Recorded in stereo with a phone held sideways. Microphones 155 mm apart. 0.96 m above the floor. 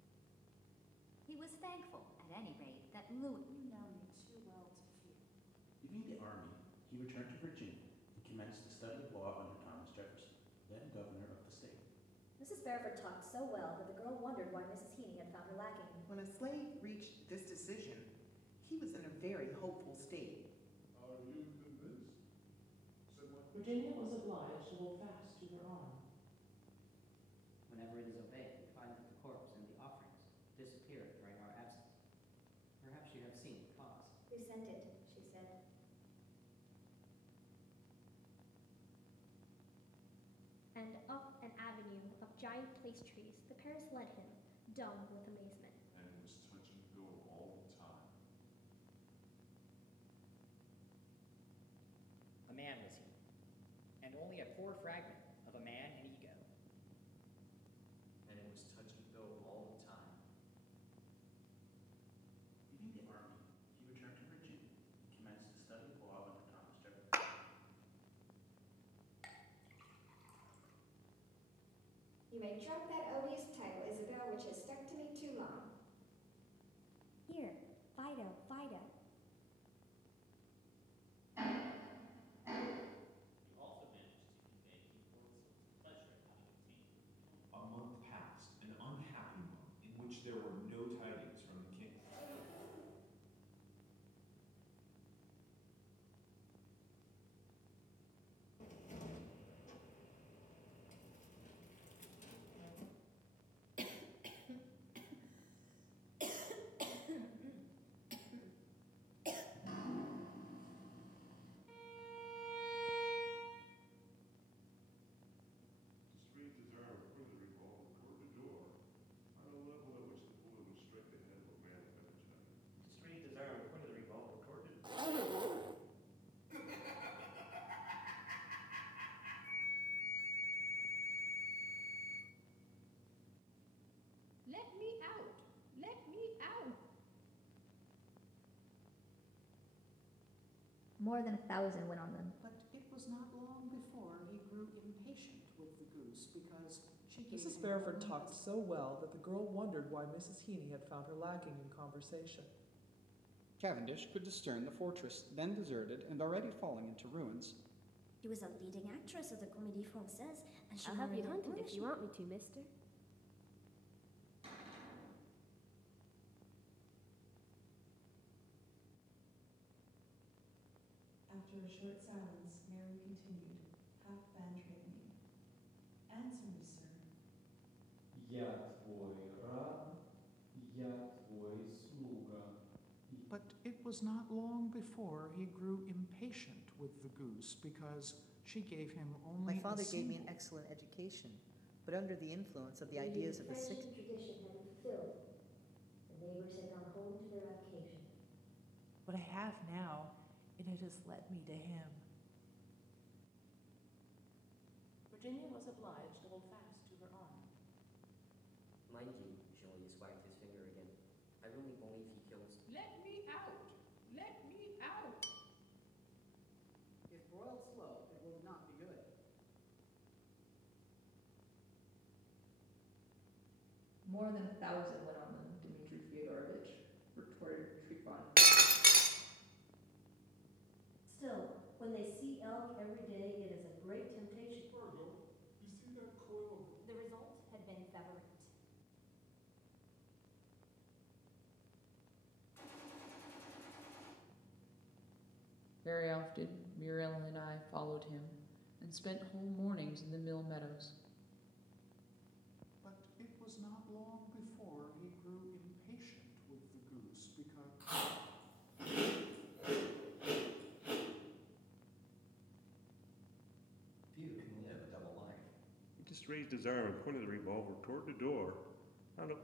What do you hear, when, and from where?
1.3 s a woman speaking: 15° left (ahead or behind), 1.3 m
3.5 s a woman speaking: centre (ahead or behind), 1.8 m
5.8 s a man speaking: 35° left (ahead or behind), 1.8 m
12.4 s a woman speaking: 25° left (ahead or behind), 2.5 m
16.1 s a woman speaking: 15° left (ahead or behind), 2 m
20.9 s a man speaking: centre (ahead or behind), 4.5 m
23.5 s a woman speaking: 50° right (ahead or behind), 2.5 m
27.7 s a man speaking: 15° left (ahead or behind), 6 m
34.3 s a woman speaking: 60° right (ahead or behind), 4 m
40.8 s a woman speaking: 70° left (ahead or behind), 1.0 m
45.9 s a man speaking: 35° left (ahead or behind), 7 m
52.5 s a man speaking: 60° left (ahead or behind), 1.0 m
58.2 s a man speaking: 15° left (ahead or behind), 3.5 m
62.7 s a man speaking: 15° left (ahead or behind), 6.5 m
67.1 s a clap: 15° right (ahead or behind), 0.9 m
69.2 s a clink: centre (ahead or behind), 3 m
72.3 s a woman speaking: 45° right (ahead or behind), 4 m
77.3 s a woman speaking: 40° left (ahead or behind), 1.1 m
81.4 s ticking: 15° right (ahead or behind), 5 m
83.4 s a man speaking: 65° right (ahead or behind), 5 m
87.5 s a man speaking: 50° right (ahead or behind), 5 m
92.0 s a zipper: 50° left (ahead or behind), 3.5 m
98.6 s a cupboard door: 50° left (ahead or behind), 1.1 m
103.8 s a cough: 60° right (ahead or behind), 1.6 m
109.5 s dripping: 65° left (ahead or behind), 3 m
111.7 s a violin: 5° right (ahead or behind), 3.5 m
116.0 s a man speaking: 55° right (ahead or behind), 6 m
122.8 s a man speaking: 15° right (ahead or behind), 5.5 m
124.8 s a zipper: 30° right (ahead or behind), 0.6 m
126.5 s laughter: 75° right (ahead or behind), 4.5 m
129.4 s a flute: 15° left (ahead or behind), 0.5 m
134.5 s a woman speaking: 60° right (ahead or behind), 0.7 m
141.0 s a woman speaking: 15° left (ahead or behind), 0.6 m
142.4 s a woman speaking: 30° right (ahead or behind), 1.9 m
147.3 s a woman speaking: 30° right (ahead or behind), 1.0 m
153.6 s a man speaking: 40° right (ahead or behind), 0.8 m
158.2 s a woman speaking: centre (ahead or behind), 1.3 m
160.8 s a woman speaking: 10° right (ahead or behind), 0.5 m
164.4 s a cupboard door: 40° right (ahead or behind), 5.5 m
171.3 s a woman speaking: 45° right (ahead or behind), 5.5 m
178.1 s a man speaking: 35° right (ahead or behind), 4 m
183.3 s a woman speaking: 5° left (ahead or behind), 0.9 m
189.5 s a man speaking: 20° right (ahead or behind), 0.6 m
192.8 s a woman speaking: 30° left (ahead or behind), 3 m
199.1 s a woman speaking: 15° right (ahead or behind), 0.8 m
205.1 s a woman speaking: 15° left (ahead or behind), 2.5 m
208.9 s a man speaking: 15° left (ahead or behind), 3 m
212.7 s a woman speaking: 70° left (ahead or behind), 1.5 m
215.2 s a bell: 15° left (ahead or behind), 0.5 m
217.1 s a man speaking: 15° left (ahead or behind), 2.5 m
224.1 s a woman speaking: 65° right (ahead or behind), 2 m
228.4 s breaking glass: 70° right (ahead or behind), 1.2 m
231.1 s a woman speaking: 15° left (ahead or behind), 6.5 m
234.7 s a man speaking: 60° right (ahead or behind), 3.5 m
236.8 s a woman speaking: 25° right (ahead or behind), 3 m
242.6 s a gunshot: 15° left (ahead or behind), 2 m
245.8 s a woman speaking: 25° left (ahead or behind), 1.0 m
252.8 s a woman speaking: 25° left (ahead or behind), 2 m
257.8 s chewing: 10° right (ahead or behind), 5.5 m
264.1 s a man speaking: 35° left (ahead or behind), 5.5 m
266.0 s a man speaking: 75° left (ahead or behind), 0.9 m